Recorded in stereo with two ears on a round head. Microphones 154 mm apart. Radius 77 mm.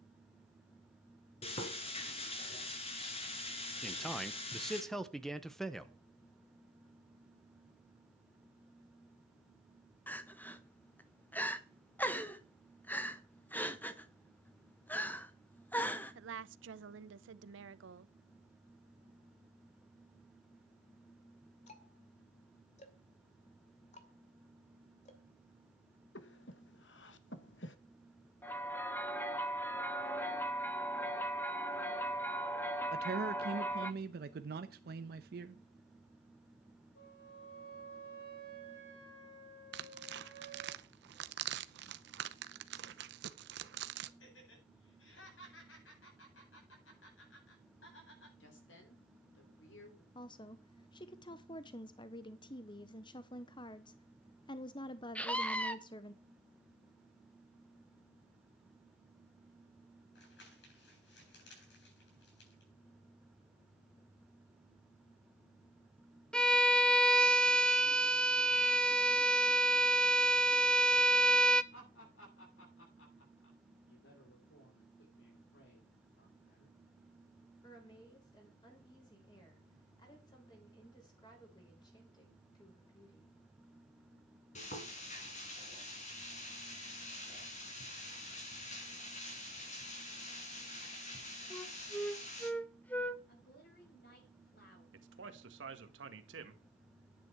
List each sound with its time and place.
1.4 s frying: 35° left (ahead or behind), 3 m
3.8 s a man speaking: 5° left (ahead or behind), 1.0 m
10.1 s crying: 10° left (ahead or behind), 0.8 m
16.1 s a woman speaking: 80° right, 0.6 m
21.7 s ticking: 40° left (ahead or behind), 2 m
26.1 s breathing: 70° left (ahead or behind), 1.0 m
28.4 s a bell: 10° left (ahead or behind), 1.0 m
32.9 s a man speaking: 60° right (ahead or behind), 0.8 m
37.0 s a flute: 75° left (ahead or behind), 8 m
39.7 s tearing paper: 70° right (ahead or behind), 0.8 m
44.2 s laughter: 90° left, 8.5 m
48.4 s a woman speaking: 85° left, 4.5 m
50.1 s a woman speaking: 30° left (ahead or behind), 0.7 m
55.1 s a scream: 10° left (ahead or behind), 1.3 m
60.1 s crumpling: 75° left (ahead or behind), 8 m
66.3 s a violin: 5° left (ahead or behind), 0.6 m
71.7 s laughter: 85° left, 8.5 m
73.8 s a man speaking: 75° left (ahead or behind), 3.5 m
77.6 s a woman speaking: 25° left (ahead or behind), 5.5 m
84.5 s frying: 40° left (ahead or behind), 4 m
91.5 s a flute: 10° left (ahead or behind), 0.6 m
93.3 s a woman speaking: 65° left (ahead or behind), 6 m
94.9 s a man speaking: 80° right, 1.8 m